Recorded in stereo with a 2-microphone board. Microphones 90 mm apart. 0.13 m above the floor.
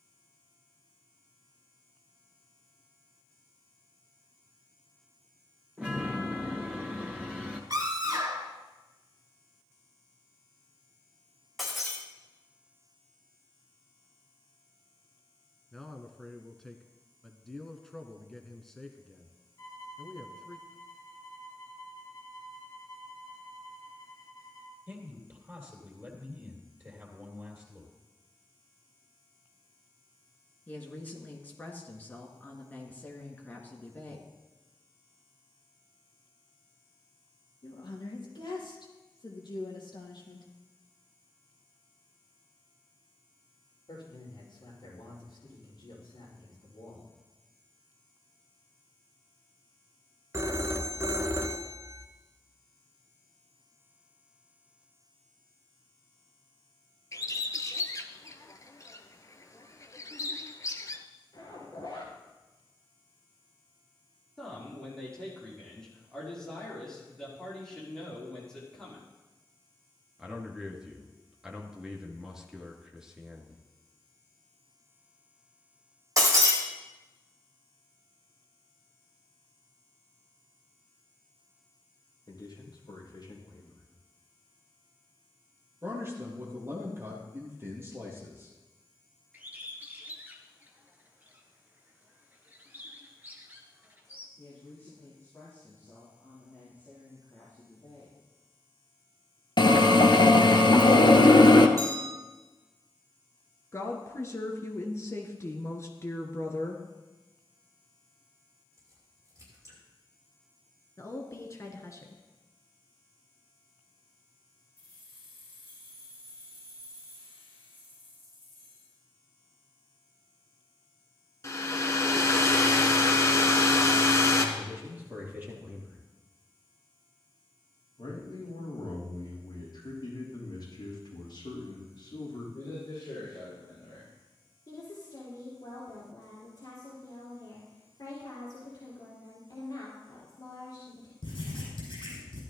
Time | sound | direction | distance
5.8 | a chime | 15° right (ahead or behind) | 1.9 m
7.7 | a scream | 45° right (ahead or behind) | 1.7 m
11.6 | breaking glass | centre (ahead or behind) | 3 m
15.7 | a man speaking | 5° left (ahead or behind) | 1.1 m
19.6 | a violin | 45° left (ahead or behind) | 1.0 m
24.9 | a man speaking | 20° right (ahead or behind) | 2.5 m
30.7 | a woman speaking | 20° left (ahead or behind) | 1.9 m
37.6 | a woman speaking | 55° left (ahead or behind) | 3.5 m
43.9 | a man speaking | 55° left (ahead or behind) | 5.5 m
50.3 | a phone ringing | 30° right (ahead or behind) | 0.7 m
57.1 | a bird | 35° left (ahead or behind) | 0.8 m
61.3 | a zipper | 50° left (ahead or behind) | 4.5 m
64.4 | a man speaking | 5° left (ahead or behind) | 5 m
70.2 | a man speaking | 10° right (ahead or behind) | 2 m
76.2 | breaking glass | 40° right (ahead or behind) | 3 m
82.3 | a man speaking | 50° left (ahead or behind) | 3.5 m
85.8 | a man speaking | 30° right (ahead or behind) | 3 m
89.3 | a bird | 20° right (ahead or behind) | 1.8 m
94.4 | a woman speaking | 25° left (ahead or behind) | 5 m
99.6 | a drill | 60° left (ahead or behind) | 1.0 m
101.8 | a bell | 40° right (ahead or behind) | 2.5 m
103.7 | a woman speaking | 30° left (ahead or behind) | 1.7 m
108.8 | a crack | 35° right (ahead or behind) | 5.5 m
111.0 | a woman speaking | 35° left (ahead or behind) | 1.6 m
114.8 | keys jangling | 25° left (ahead or behind) | 6.5 m
121.4 | a hair dryer | 35° left (ahead or behind) | 1.5 m
124.5 | a man speaking | 20° right (ahead or behind) | 3.5 m
128.0 | a man speaking | 55° left (ahead or behind) | 5 m
132.6 | a man speaking | 45° left (ahead or behind) | 6 m
134.7 | a woman speaking | 50° left (ahead or behind) | 4 m
141.2 | writing | 65° left (ahead or behind) | 6.5 m